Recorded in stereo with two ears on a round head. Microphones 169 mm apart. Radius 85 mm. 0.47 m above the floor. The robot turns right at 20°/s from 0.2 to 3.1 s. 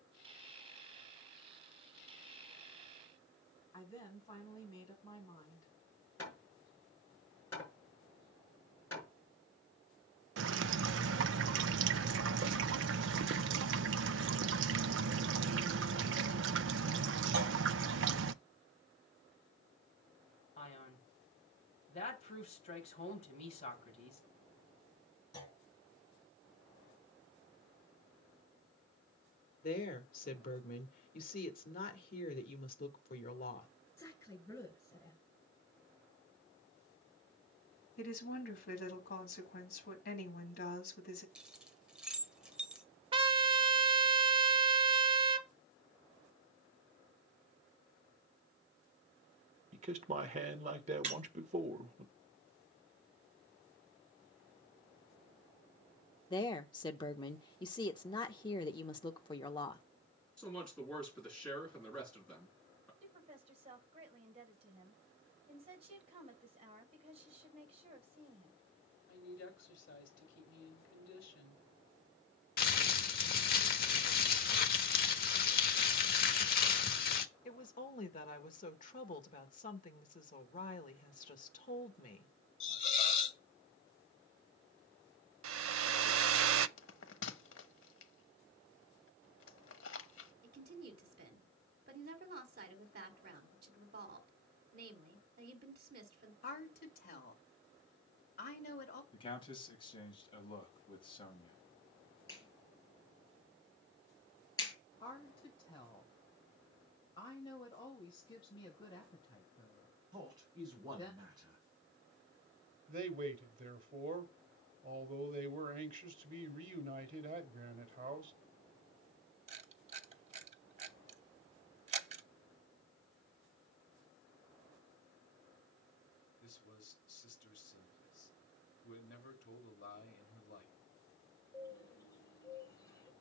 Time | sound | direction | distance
3.7 | a woman speaking | 20° left (ahead or behind) | 4 m
6.2 | hammering | 15° left (ahead or behind) | 6 m
10.4 | dripping | 70° right (ahead or behind) | 0.5 m
17.3 | a clunk | 65° right (ahead or behind) | 1.6 m
20.6 | a man speaking | 35° left (ahead or behind) | 3.5 m
25.3 | a clunk | 20° left (ahead or behind) | 4.5 m
29.6 | a woman speaking | 50° left (ahead or behind) | 1.7 m
34.0 | a woman speaking | 10° left (ahead or behind) | 8 m
38.0 | a woman speaking | 55° left (ahead or behind) | 2.5 m
41.4 | keys jangling | 5° right (ahead or behind) | 1.1 m
43.1 | a trumpet | 30° right (ahead or behind) | 0.8 m
49.7 | a man speaking | 40° right (ahead or behind) | 1.3 m
51.0 | breaking glass | 35° right (ahead or behind) | 2.5 m
56.3 | a woman speaking | 25° left (ahead or behind) | 0.8 m
60.4 | a man speaking | 5° left (ahead or behind) | 6.5 m
63.0 | a woman speaking | 35° right (ahead or behind) | 2.5 m
69.1 | a woman speaking | 65° left (ahead or behind) | 2.5 m
72.6 | crumpling | 50° left (ahead or behind) | 1.2 m
77.5 | a woman speaking | 40° left (ahead or behind) | 1.3 m
82.6 | a hiss | 40° left (ahead or behind) | 1.0 m
85.4 | a hair dryer | 80° right | 0.5 m
86.8 | a bell | 70° left (ahead or behind) | 1.2 m
90.4 | a woman speaking | 50° right (ahead or behind) | 1.8 m
96.4 | a woman speaking | 50° left (ahead or behind) | 2.5 m
99.1 | a man speaking | 25° left (ahead or behind) | 3 m
102.3 | a clap | 20° left (ahead or behind) | 5.5 m
105.0 | a woman speaking | 25° left (ahead or behind) | 2 m
110.1 | a man speaking | 25° right (ahead or behind) | 3 m
112.9 | a man speaking | 45° right (ahead or behind) | 1.5 m
119.5 | a camera shutter | 35° right (ahead or behind) | 0.7 m
126.4 | a man speaking | 60° left (ahead or behind) | 2.5 m
131.5 | a bird | 20° left (ahead or behind) | 2 m